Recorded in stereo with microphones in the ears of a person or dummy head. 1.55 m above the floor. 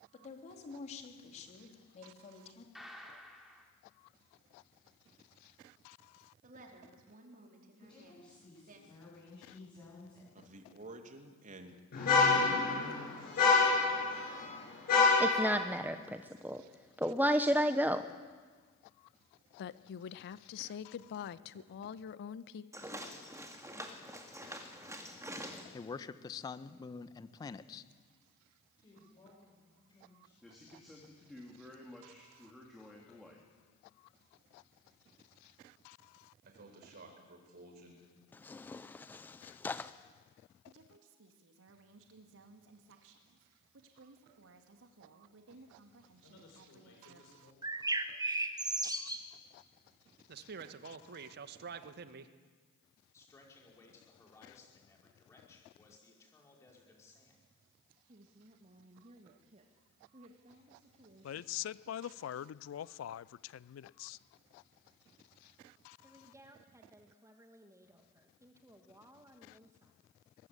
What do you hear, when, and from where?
0.1 s a woman speaking: 40° left (ahead or behind), 3.5 m
2.8 s a gunshot: centre (ahead or behind), 2.5 m
6.4 s a woman speaking: 50° right (ahead or behind), 4 m
7.8 s a woman speaking: 25° left (ahead or behind), 9.5 m
10.3 s a man speaking: 40° right (ahead or behind), 2.5 m
11.9 s a car horn: 50° left (ahead or behind), 8.5 m
15.2 s a woman speaking: 10° right (ahead or behind), 0.8 m
19.6 s a woman speaking: 60° left (ahead or behind), 0.9 m
22.7 s a rattle: 15° right (ahead or behind), 2 m
25.7 s a man speaking: 25° left (ahead or behind), 1.0 m
28.8 s a woman speaking: 20° left (ahead or behind), 5.5 m
30.4 s a man speaking: centre (ahead or behind), 2.5 m
36.5 s a man speaking: 55° right (ahead or behind), 5 m
38.3 s tearing paper: 10° left (ahead or behind), 0.7 m
40.6 s a woman speaking: 75° right (ahead or behind), 1.8 m
46.2 s a man speaking: 70° left (ahead or behind), 6.5 m
47.6 s a bird: 20° right (ahead or behind), 1.0 m
50.3 s a man speaking: 60° right (ahead or behind), 1.3 m
53.1 s a man speaking: 15° left (ahead or behind), 5.5 m
58.1 s a woman speaking: 35° right (ahead or behind), 2.0 m
61.2 s a man speaking: 75° left (ahead or behind), 0.6 m
66.0 s a woman speaking: 15° right (ahead or behind), 1.5 m